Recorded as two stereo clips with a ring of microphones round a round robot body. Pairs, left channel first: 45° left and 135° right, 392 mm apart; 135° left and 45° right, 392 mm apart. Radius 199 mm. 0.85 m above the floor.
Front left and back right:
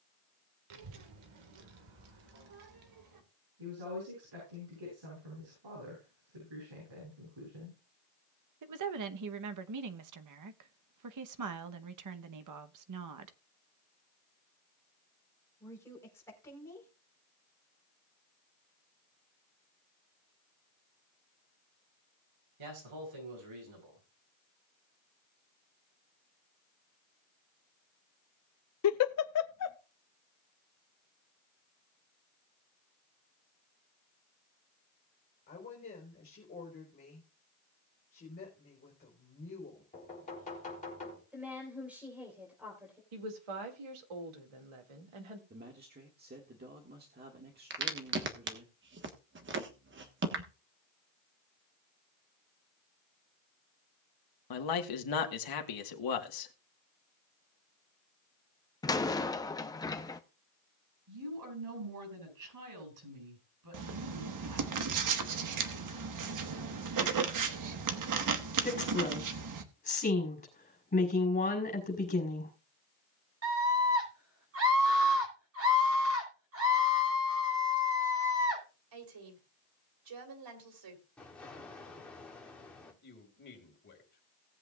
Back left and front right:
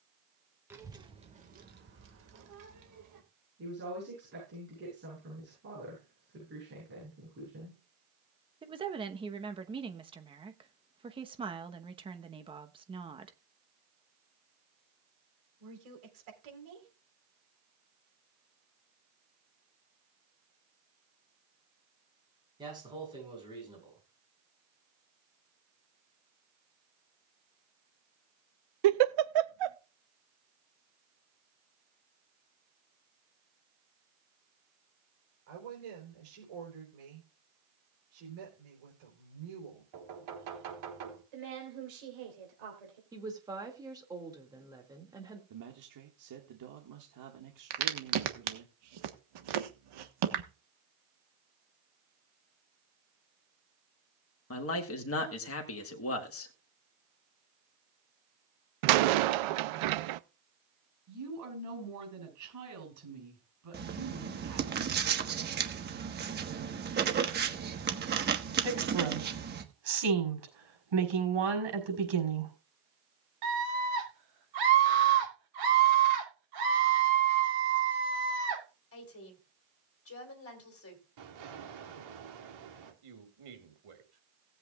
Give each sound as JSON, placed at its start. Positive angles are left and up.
{"t": 0.7, "sound": "a child speaking", "azimuth_deg": -130, "distance_m": 1.8}
{"t": 3.6, "sound": "a woman speaking", "azimuth_deg": -110, "distance_m": 8.5}
{"t": 8.6, "sound": "a woman speaking", "azimuth_deg": -120, "distance_m": 0.9}
{"t": 15.6, "sound": "a woman speaking", "azimuth_deg": -40, "distance_m": 4.0}
{"t": 22.6, "sound": "a man speaking", "azimuth_deg": -125, "distance_m": 7.5}
{"t": 28.8, "sound": "a giggle", "azimuth_deg": -10, "distance_m": 0.6}
{"t": 35.5, "sound": "a woman speaking", "azimuth_deg": -25, "distance_m": 4.0}
{"t": 39.9, "sound": "knocking", "azimuth_deg": -30, "distance_m": 4.5}
{"t": 41.3, "sound": "a woman speaking", "azimuth_deg": -50, "distance_m": 3.5}
{"t": 43.1, "sound": "a woman speaking", "azimuth_deg": -125, "distance_m": 2.0}
{"t": 45.5, "sound": "a man speaking", "azimuth_deg": -75, "distance_m": 1.5}
{"t": 47.7, "sound": "a crack", "azimuth_deg": -70, "distance_m": 1.3}
{"t": 54.5, "sound": "a man speaking", "azimuth_deg": 80, "distance_m": 1.4}
{"t": 58.8, "sound": "a door slam", "azimuth_deg": -35, "distance_m": 0.6}
{"t": 61.1, "sound": "a woman speaking", "azimuth_deg": -90, "distance_m": 8.0}
{"t": 63.7, "sound": "writing", "azimuth_deg": -105, "distance_m": 1.2}
{"t": 68.6, "sound": "a woman speaking", "azimuth_deg": -25, "distance_m": 5.5}
{"t": 73.4, "sound": "a scream", "azimuth_deg": -80, "distance_m": 5.5}
{"t": 78.9, "sound": "a woman speaking", "azimuth_deg": -170, "distance_m": 3.0}
{"t": 81.2, "sound": "an explosion", "azimuth_deg": -40, "distance_m": 2.5}
{"t": 83.0, "sound": "a man speaking", "azimuth_deg": -20, "distance_m": 3.0}